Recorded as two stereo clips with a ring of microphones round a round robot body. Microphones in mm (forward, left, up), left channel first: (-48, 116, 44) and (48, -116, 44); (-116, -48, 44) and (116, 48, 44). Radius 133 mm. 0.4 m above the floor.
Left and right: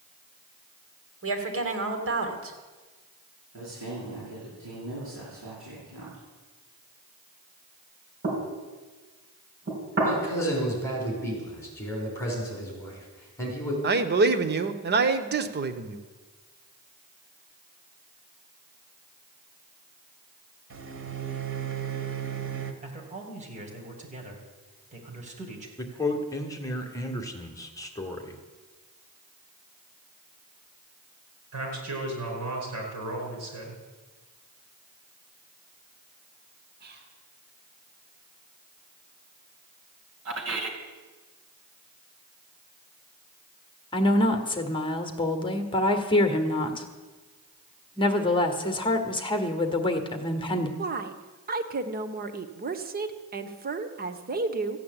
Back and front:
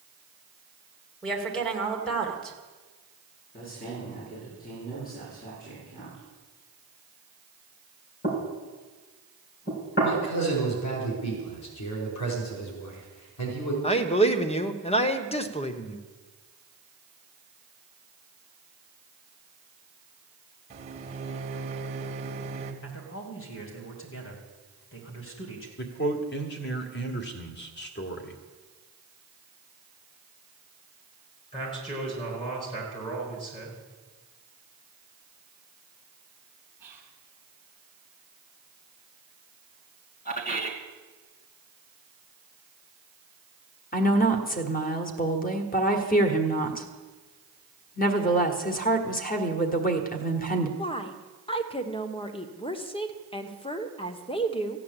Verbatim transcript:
We are forgetting all about it. I was failing at yet obtained no satisfactory account. My cousin was badly beat last year in the presence of his wife, and he would... I ain't believing you, and I ain't disbelieving you. After all these years they were together, they understood each other. They quote Engineer Anderson's story. Perhaps Joe is not lost after all, he said. I know not, said Miles boldly, but I fear him not. Nevertheless, his heart was heavy with the weight of impending. Why, I could no more eat worsted and fur as they do.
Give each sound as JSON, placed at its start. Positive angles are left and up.
{"t": 1.2, "sound": "a woman speaking", "azimuth_deg": -70, "distance_m": 2.5}
{"t": 3.5, "sound": "a man speaking", "azimuth_deg": -105, "distance_m": 7.5}
{"t": 8.2, "sound": "knocking", "azimuth_deg": -110, "distance_m": 4.0}
{"t": 10.0, "sound": "a man speaking", "azimuth_deg": -170, "distance_m": 4.5}
{"t": 13.8, "sound": "a man speaking", "azimuth_deg": -100, "distance_m": 1.1}
{"t": 20.7, "sound": "a microwave", "azimuth_deg": -40, "distance_m": 1.7}
{"t": 22.8, "sound": "a man speaking", "azimuth_deg": -125, "distance_m": 3.0}
{"t": 25.8, "sound": "a man speaking", "azimuth_deg": -175, "distance_m": 1.8}
{"t": 31.5, "sound": "a man speaking", "azimuth_deg": -90, "distance_m": 5.0}
{"t": 36.8, "sound": "whispering", "azimuth_deg": -55, "distance_m": 1.4}
{"t": 40.2, "sound": "a man speaking", "azimuth_deg": -105, "distance_m": 2.5}
{"t": 43.9, "sound": "a woman speaking", "azimuth_deg": 170, "distance_m": 1.6}
{"t": 50.8, "sound": "a woman speaking", "azimuth_deg": -100, "distance_m": 1.1}